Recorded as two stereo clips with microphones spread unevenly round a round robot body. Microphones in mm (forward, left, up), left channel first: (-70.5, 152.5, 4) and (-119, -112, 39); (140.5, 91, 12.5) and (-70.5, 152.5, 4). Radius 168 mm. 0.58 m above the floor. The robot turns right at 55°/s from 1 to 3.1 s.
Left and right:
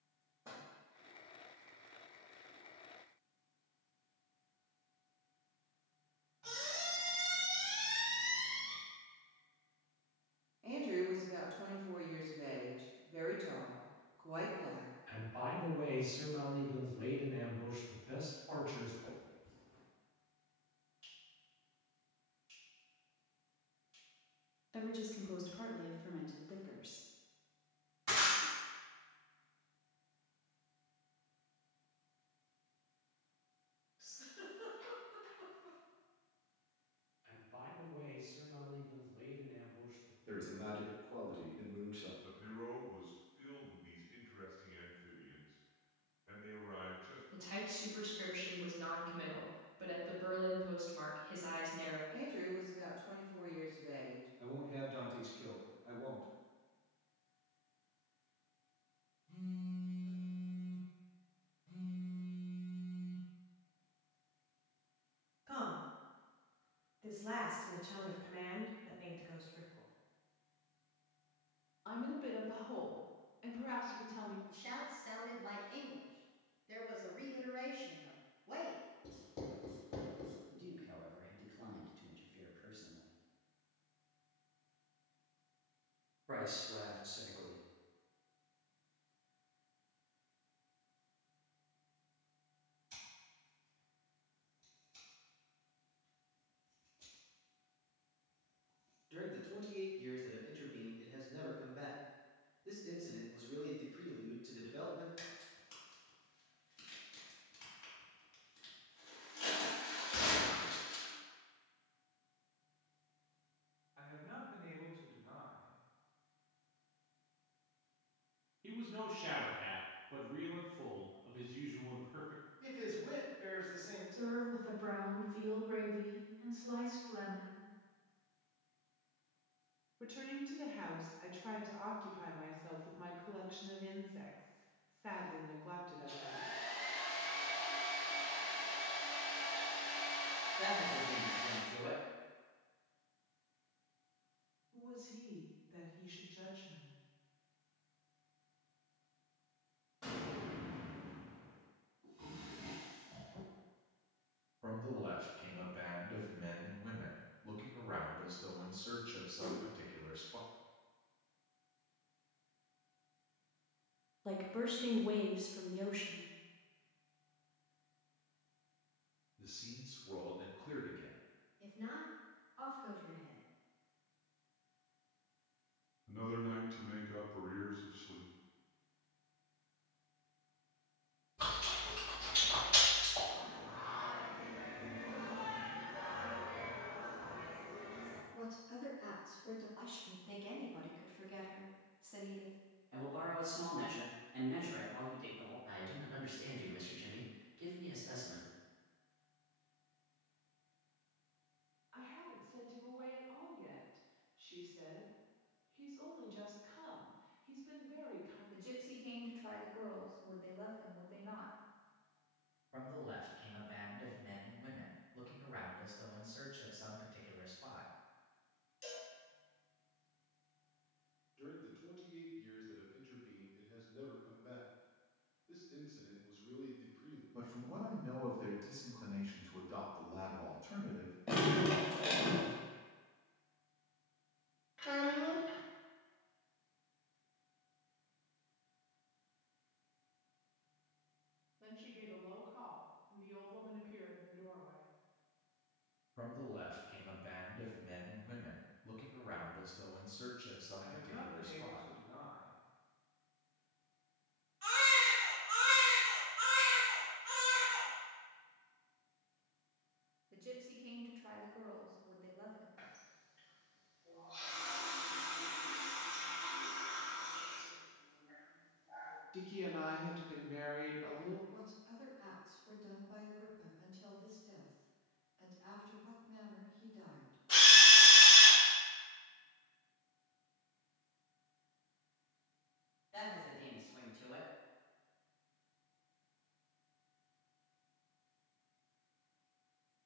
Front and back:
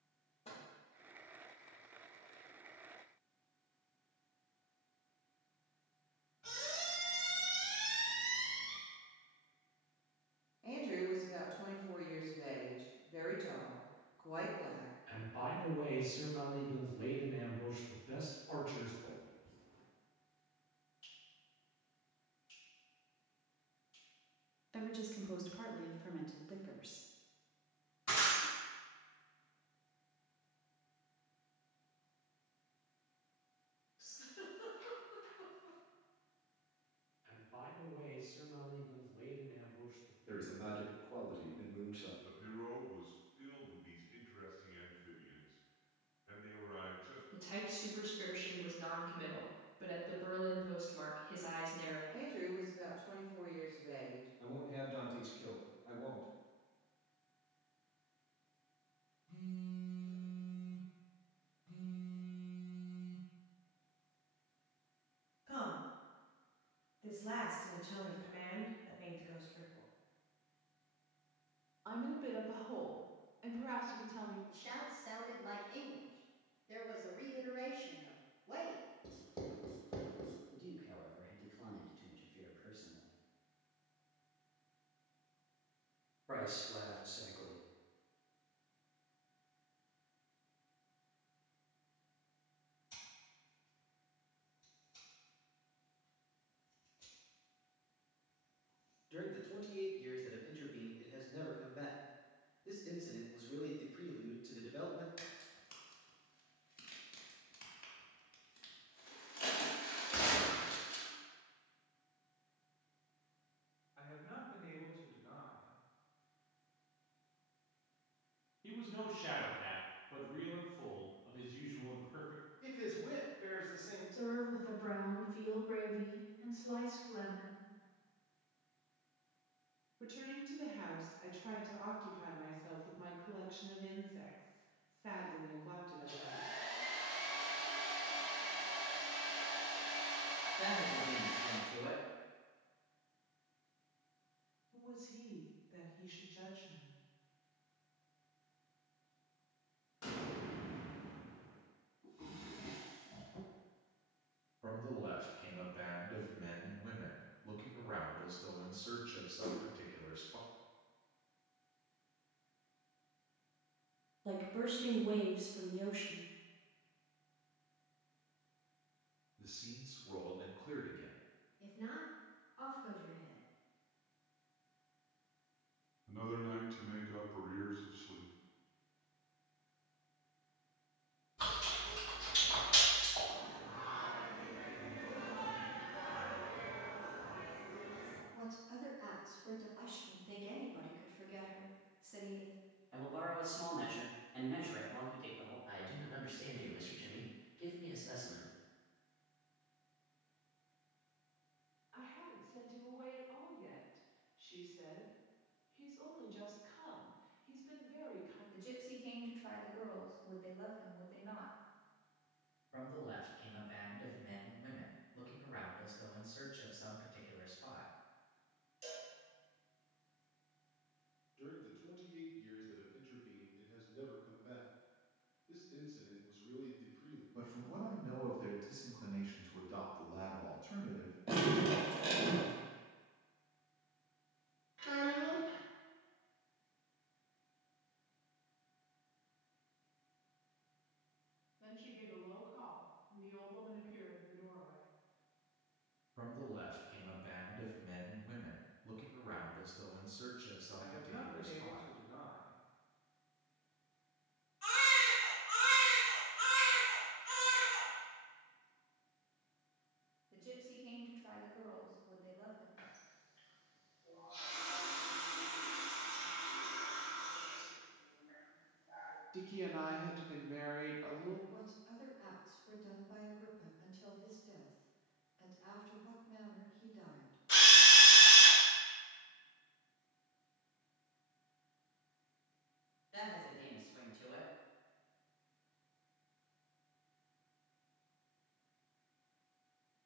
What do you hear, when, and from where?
0.5 s a microwave: 15° right, 0.6 m
6.4 s a squeak: 75° right, 1.4 m
10.6 s a woman speaking: 50° right, 0.6 m
15.1 s a man speaking: 45° right, 1.8 m
19.0 s a finger snap: 50° right, 1.8 m
24.7 s a woman speaking: 75° left, 0.6 m
28.1 s breaking glass: 55° right, 1.3 m
34.0 s a giggle: 5° right, 0.8 m
37.2 s a man speaking: 105° right, 1.4 m
40.3 s a man speaking: 110° right, 0.9 m
42.2 s a man speaking: 50° right, 1.9 m
47.3 s a woman speaking: 115° right, 1.1 m
52.1 s a woman speaking: 110° right, 1.0 m
54.4 s a man speaking: 50° right, 0.7 m
59.3 s a phone buzzing: 85° left, 1.4 m
65.5 s a woman speaking: 30° right, 1.5 m
71.8 s a woman speaking: 95° left, 0.9 m
74.5 s a woman speaking: 145° right, 1.0 m
79.0 s writing: 55° left, 0.8 m
80.5 s a man speaking: 145° right, 0.9 m
86.3 s a man speaking: 100° right, 0.8 m
92.9 s scissors: 60° right, 1.6 m
99.1 s a man speaking: 50° right, 1.0 m
105.2 s a crack: 35° left, 0.7 m
110.1 s a gunshot: 65° left, 0.5 m
114.0 s a man speaking: 75° right, 1.2 m
118.6 s a man speaking: 75° right, 0.6 m
122.6 s a man speaking: 75° right, 1.7 m
124.1 s a woman speaking: 55° right, 1.5 m
130.0 s a woman speaking: 165° left, 0.6 m
136.0 s a hair dryer: 10° right, 0.9 m
140.6 s a woman speaking: 10° right, 0.9 m
144.7 s a woman speaking: 45° right, 1.5 m
150.0 s an explosion: 10° right, 0.7 m
152.0 s a drawer: 55° right, 1.8 m
154.6 s a man speaking: 170° right, 1.0 m
159.4 s a whoosh: 70° right, 0.9 m
164.2 s a woman speaking: 150° left, 0.6 m
169.4 s a man speaking: 95° left, 1.2 m
171.6 s a woman speaking: 55° right, 2.0 m
176.1 s a man speaking: 105° left, 1.1 m
181.4 s chewing: 10° right, 1.6 m
183.3 s singing: 25° left, 0.6 m
188.3 s a woman speaking: 100° left, 1.2 m
189.8 s a woman speaking: 175° right, 0.8 m
192.9 s a man speaking: 70° right, 1.7 m
195.7 s a man speaking: 90° right, 1.3 m
201.9 s a woman speaking: 110° right, 1.4 m
208.5 s a woman speaking: 45° right, 1.5 m
212.7 s a man speaking: 55° right, 1.7 m
218.8 s a cowbell: 120° left, 1.2 m
221.4 s a man speaking: 10° left, 1.2 m
227.3 s a man speaking: straight behind, 0.8 m
231.3 s dripping: 145° left, 0.8 m
234.8 s a child speaking: 165° left, 0.6 m
241.6 s a woman speaking: 40° right, 0.8 m
246.2 s a man speaking: 115° left, 1.3 m
250.8 s a man speaking: 20° left, 1.1 m
254.6 s a baby crying: 55° right, 0.7 m
260.3 s a woman speaking: 145° right, 0.6 m
262.8 s a running tap: 5° right, 1.2 m
269.3 s a woman speaking: 100° left, 0.6 m
271.5 s a woman speaking: 75° right, 1.7 m
277.5 s a drill: 10° left, 0.8 m
283.1 s a woman speaking: 10° left, 1.5 m